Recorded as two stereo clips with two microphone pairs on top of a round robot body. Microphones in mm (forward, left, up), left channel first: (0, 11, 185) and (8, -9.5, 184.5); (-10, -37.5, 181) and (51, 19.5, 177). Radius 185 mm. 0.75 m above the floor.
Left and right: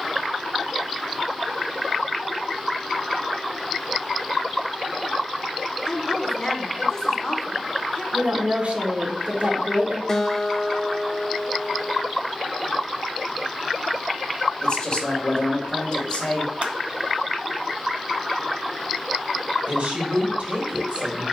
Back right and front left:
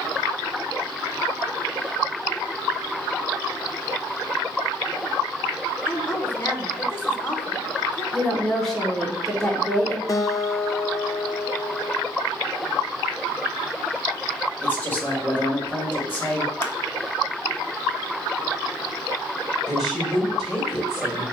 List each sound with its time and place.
5.9 s a woman speaking: 165° left, 1.3 m
8.1 s a woman speaking: 50° right, 1.4 m
10.1 s a guitar: 175° left, 0.6 m
14.6 s a man speaking: 155° left, 1.8 m
16.6 s crushing: 75° right, 1.5 m
19.7 s a woman speaking: 45° right, 2 m